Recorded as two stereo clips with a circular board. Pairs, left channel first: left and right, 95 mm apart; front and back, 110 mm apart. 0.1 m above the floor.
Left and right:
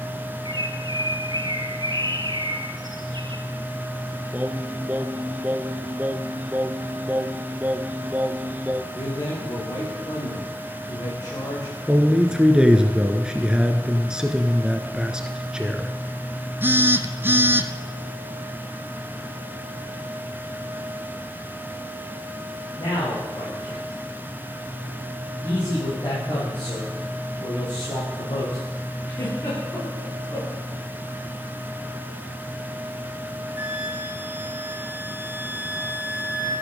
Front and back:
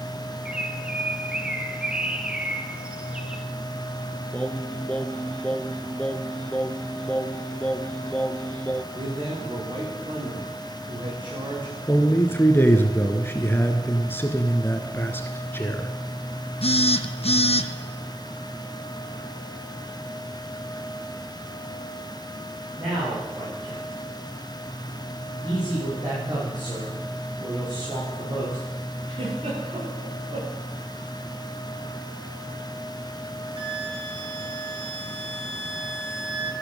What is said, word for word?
Bom, bom, bom, bom, bom, bom, bom, bom, bom. We then were white women who had charged. Only three days ago, she had been sitting in that basket chair. Now, cried Kent. Easy with that gun, sir, or you'll swamp the boat.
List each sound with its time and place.
0.5 s a bird: 100° right, 1.6 m
4.3 s singing: 55° right, 0.5 m
8.9 s a man speaking: 135° left, 6 m
11.9 s a man speaking: 25° right, 1.3 m
16.6 s a phone buzzing: 20° right, 0.7 m
22.8 s a man speaking: 130° left, 6.5 m
29.1 s a giggle: 150° left, 8.5 m
33.6 s a flute: 155° right, 1.0 m